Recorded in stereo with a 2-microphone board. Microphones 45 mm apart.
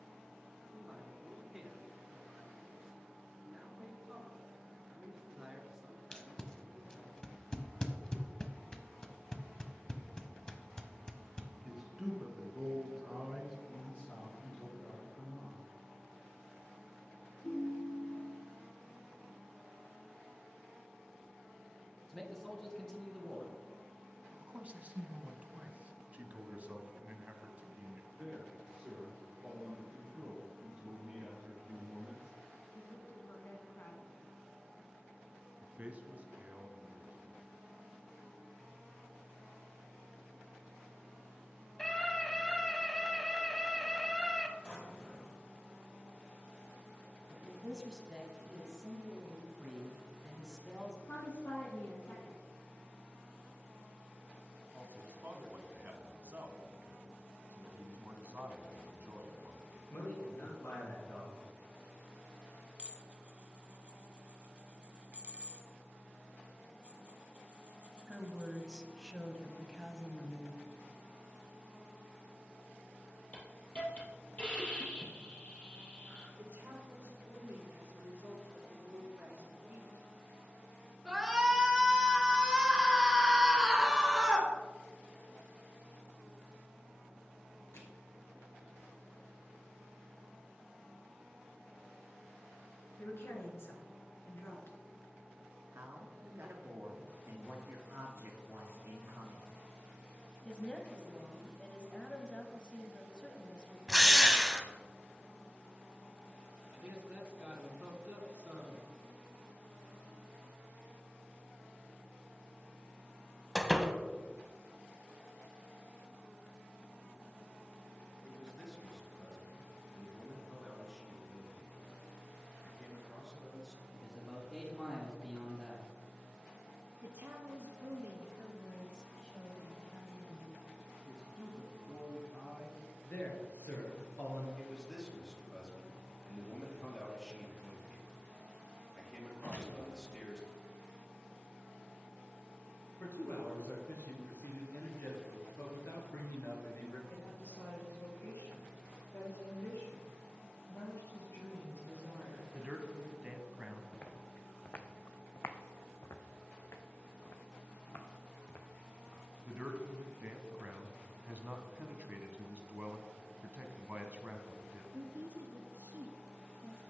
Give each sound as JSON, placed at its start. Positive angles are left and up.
{"t": 0.6, "sound": "a man speaking", "side_deg": -15, "distance_m": 3.0}
{"t": 6.1, "sound": "tape being pulled", "side_deg": 15, "distance_m": 1.0}
{"t": 11.6, "sound": "a man speaking", "side_deg": -10, "distance_m": 3.0}
{"t": 13.7, "sound": "a man speaking", "side_deg": 50, "distance_m": 3.0}
{"t": 17.4, "sound": "a ringtone", "side_deg": 85, "distance_m": 4.5}
{"t": 22.1, "sound": "a man speaking", "side_deg": 10, "distance_m": 3.0}
{"t": 24.3, "sound": "a man speaking", "side_deg": -35, "distance_m": 1.2}
{"t": 28.1, "sound": "a man speaking", "side_deg": -25, "distance_m": 3.5}
{"t": 32.7, "sound": "a woman speaking", "side_deg": 55, "distance_m": 1.7}
{"t": 35.6, "sound": "a man speaking", "side_deg": -40, "distance_m": 1.5}
{"t": 41.8, "sound": "a scream", "side_deg": 10, "distance_m": 1.4}
{"t": 44.6, "sound": "a drawer", "side_deg": 35, "distance_m": 5.0}
{"t": 47.3, "sound": "a woman speaking", "side_deg": -10, "distance_m": 1.7}
{"t": 51.1, "sound": "a woman speaking", "side_deg": 55, "distance_m": 2.0}
{"t": 54.7, "sound": "a man speaking", "side_deg": -40, "distance_m": 1.6}
{"t": 59.9, "sound": "a man speaking", "side_deg": 55, "distance_m": 3.5}
{"t": 62.8, "sound": "dishes clattering", "side_deg": -30, "distance_m": 1.1}
{"t": 68.1, "sound": "a woman speaking", "side_deg": 0, "distance_m": 1.5}
{"t": 73.3, "sound": "a hiss", "side_deg": 35, "distance_m": 3.5}
{"t": 76.4, "sound": "a woman speaking", "side_deg": -45, "distance_m": 5.0}
{"t": 81.0, "sound": "a shout", "side_deg": -5, "distance_m": 3.5}
{"t": 87.7, "sound": "crushing", "side_deg": 75, "distance_m": 3.0}
{"t": 93.0, "sound": "a woman speaking", "side_deg": 65, "distance_m": 3.0}
{"t": 95.7, "sound": "a man speaking", "side_deg": -70, "distance_m": 3.0}
{"t": 100.5, "sound": "a woman speaking", "side_deg": 20, "distance_m": 1.2}
{"t": 103.9, "sound": "a drill", "side_deg": -15, "distance_m": 1.3}
{"t": 106.7, "sound": "a man speaking", "side_deg": -35, "distance_m": 3.0}
{"t": 113.5, "sound": "a door slam", "side_deg": -10, "distance_m": 0.9}
{"t": 118.2, "sound": "a man speaking", "side_deg": -10, "distance_m": 3.5}
{"t": 123.9, "sound": "a man speaking", "side_deg": 5, "distance_m": 3.5}
{"t": 127.0, "sound": "a woman speaking", "side_deg": -60, "distance_m": 2.0}
{"t": 128.4, "sound": "a woman speaking", "side_deg": 20, "distance_m": 1.5}
{"t": 131.1, "sound": "a man speaking", "side_deg": 10, "distance_m": 2.5}
{"t": 133.1, "sound": "a man speaking", "side_deg": 45, "distance_m": 3.0}
{"t": 134.6, "sound": "a man speaking", "side_deg": 15, "distance_m": 4.5}
{"t": 139.4, "sound": "a whoosh", "side_deg": 40, "distance_m": 1.7}
{"t": 143.0, "sound": "a man speaking", "side_deg": 55, "distance_m": 3.0}
{"t": 147.1, "sound": "a woman speaking", "side_deg": 75, "distance_m": 5.0}
{"t": 152.5, "sound": "a man speaking", "side_deg": -25, "distance_m": 1.4}
{"t": 153.9, "sound": "footsteps", "side_deg": 30, "distance_m": 1.2}
{"t": 159.4, "sound": "a man speaking", "side_deg": -35, "distance_m": 1.3}
{"t": 164.9, "sound": "a woman speaking", "side_deg": -50, "distance_m": 5.0}